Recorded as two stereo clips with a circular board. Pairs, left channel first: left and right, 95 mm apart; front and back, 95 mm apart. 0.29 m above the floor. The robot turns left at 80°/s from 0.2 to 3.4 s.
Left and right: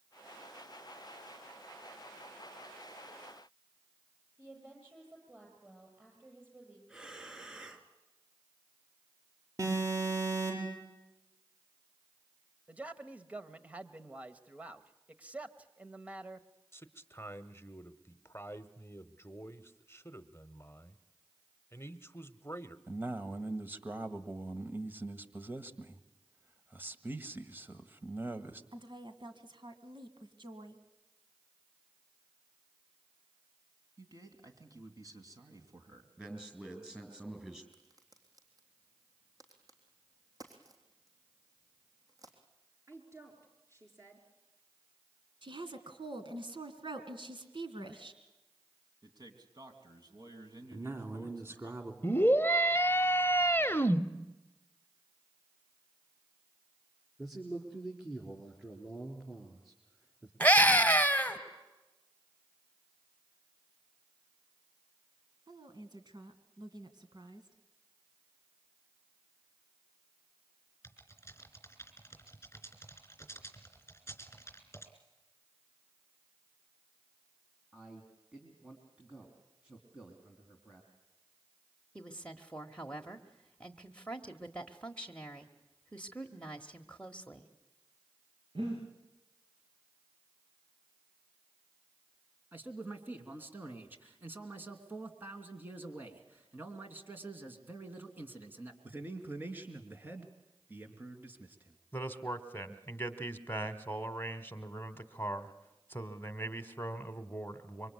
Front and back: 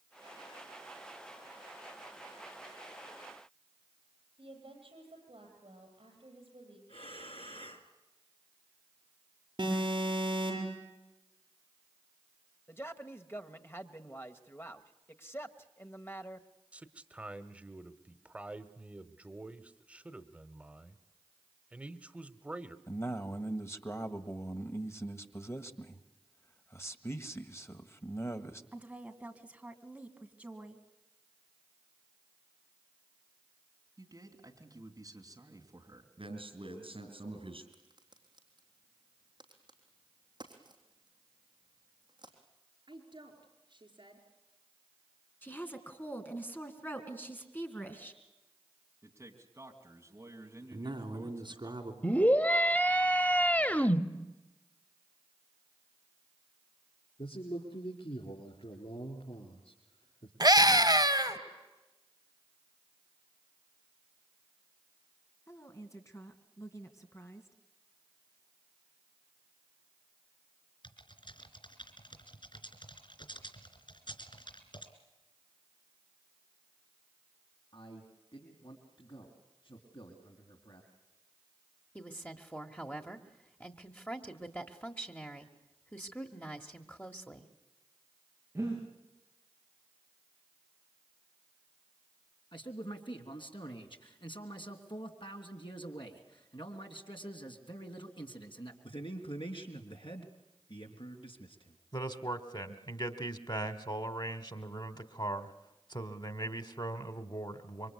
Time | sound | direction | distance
4.4 | a woman speaking | 160° right | 10 m
6.9 | breathing | 5° right | 2 m
9.6 | an alarm | 145° right | 6.5 m
12.7 | a man speaking | 35° right | 1.2 m
16.7 | a man speaking | 120° left | 1.0 m
22.9 | a man speaking | 40° right | 1.6 m
28.7 | a woman speaking | 105° right | 2.5 m
34.0 | a man speaking | 135° right | 3 m
36.2 | a man speaking | 170° right | 4.5 m
37.7 | a crack | 140° right | 3.5 m
42.9 | a woman speaking | 145° right | 5 m
45.4 | a woman speaking | 70° right | 2.5 m
49.0 | a man speaking | 125° right | 3 m
50.7 | a man speaking | 155° right | 3 m
52.0 | a scream | 55° left | 1.0 m
57.2 | a man speaking | 5° right | 4.5 m
60.4 | a scream | 160° left | 1.4 m
65.5 | a woman speaking | 55° right | 2.5 m
70.8 | typing on a keyboard | 25° left | 3 m
77.7 | a man speaking | 10° right | 3.5 m
82.0 | a woman speaking | 35° left | 1.2 m
88.5 | breathing | 115° right | 9.5 m
92.5 | a man speaking | 20° right | 3 m
98.8 | a man speaking | 20° right | 3.5 m
101.9 | a man speaking | 25° left | 1.6 m